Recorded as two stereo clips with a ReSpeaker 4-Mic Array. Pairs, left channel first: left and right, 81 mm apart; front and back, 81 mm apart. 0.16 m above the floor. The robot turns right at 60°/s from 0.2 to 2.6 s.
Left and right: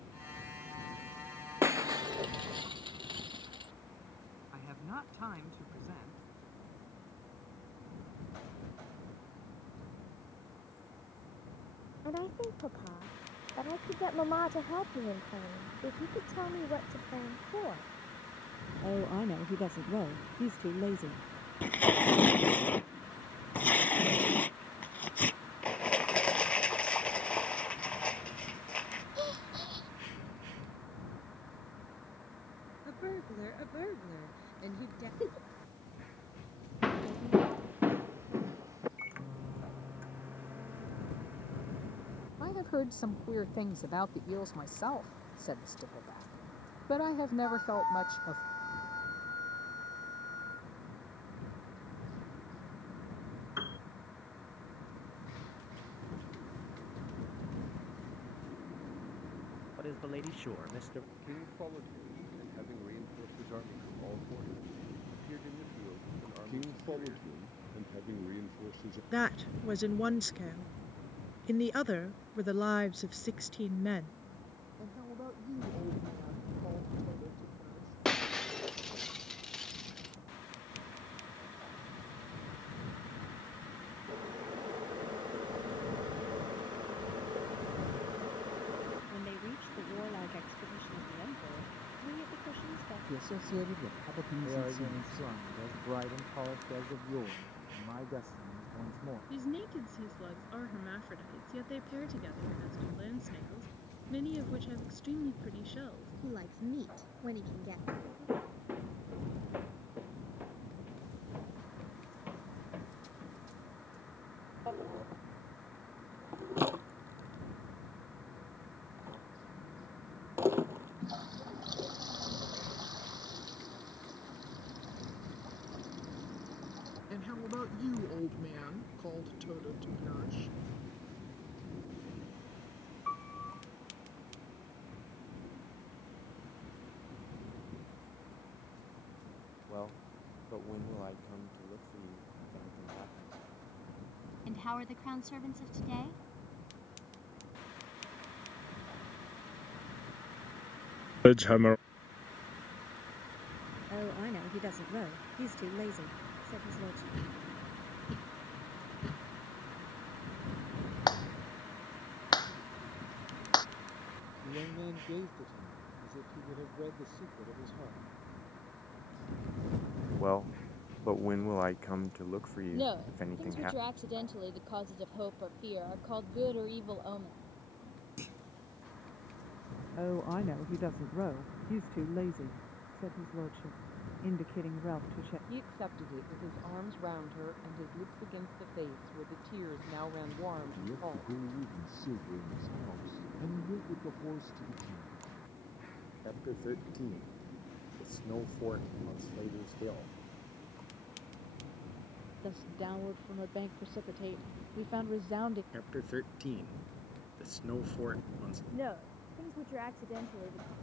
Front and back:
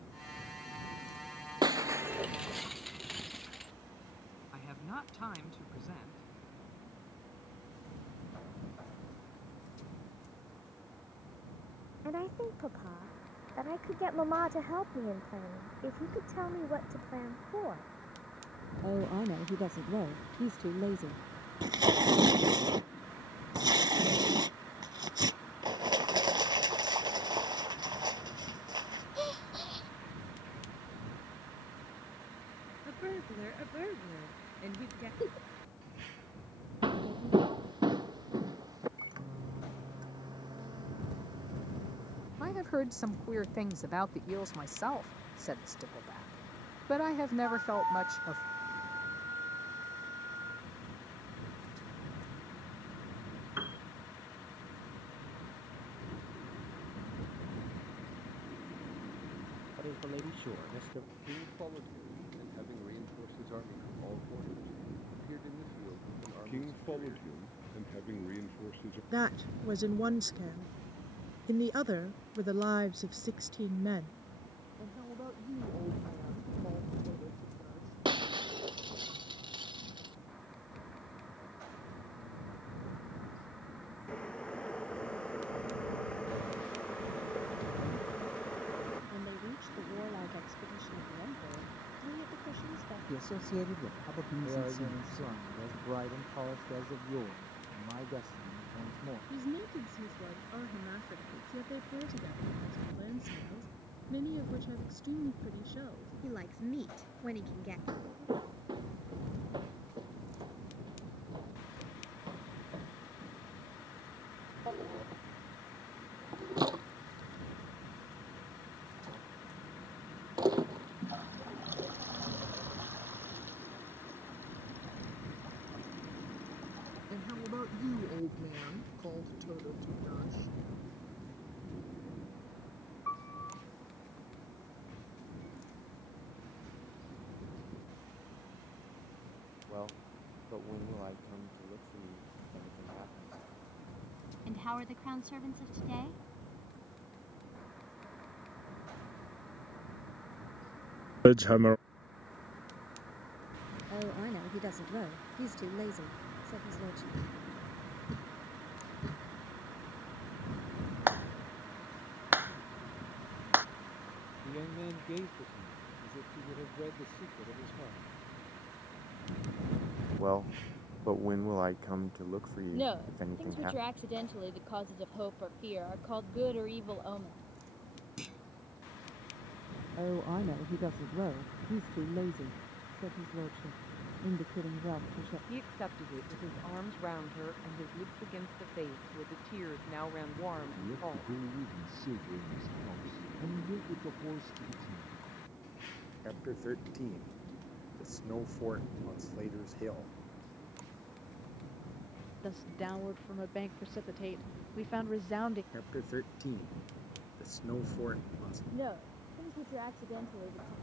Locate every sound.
1.6 s breaking glass: 150° right; by 3.7 s 90° right
4.5 s a man speaking: 85° right
12.1 s a woman speaking: 125° left
18.8 s a woman speaking: 155° left
21.6 s tearing paper: 155° left
25.6 s crushing: 165° left
29.1 s a gasp: 90° right
32.9 s a woman speaking: 120° left
35.2 s a giggle: 15° left
36.8 s footsteps: straight behind; by 38.9 s 140° right
39.0 s a microwave: 155° right
42.4 s a woman speaking: 95° left
47.4 s a flute: 130° left
53.6 s a piano: 130° right
59.8 s a man speaking: 175° right
61.1 s a man speaking: 140° right
66.4 s a man speaking: 60° right
69.1 s a woman speaking: straight behind
74.8 s a woman speaking: 135° right
78.0 s breaking glass: 175° left
84.1 s boiling: 75° right
89.1 s a woman speaking: 155° left
93.1 s a man speaking: 80° right
94.4 s a man speaking: 145° right
99.3 s a woman speaking: 175° left
106.2 s a woman speaking: 95° right
107.9 s footsteps: 155° right
114.7 s a drawer: 145° right
121.0 s a toilet flushing: 120° right
127.1 s a woman speaking: 175° left
133.1 s a piano: 20° left
139.7 s a man speaking: 135° left
144.5 s a woman speaking: 145° left
151.2 s hammering: 170° right
153.9 s a woman speaking: 145° right
157.1 s a thud: 170° left
161.1 s a clap: 115° left
164.4 s a man speaking: 75° right
170.2 s a man speaking: 150° left
172.7 s a woman speaking: 110° right
178.2 s a clunk: 105° right
180.0 s a woman speaking: 160° left
185.5 s a woman speaking: 75° right
190.8 s a man speaking: 135° left
196.2 s a man speaking: 95° left
202.4 s a woman speaking: 90° right
205.7 s a man speaking: 10° right
208.7 s a woman speaking: 150° right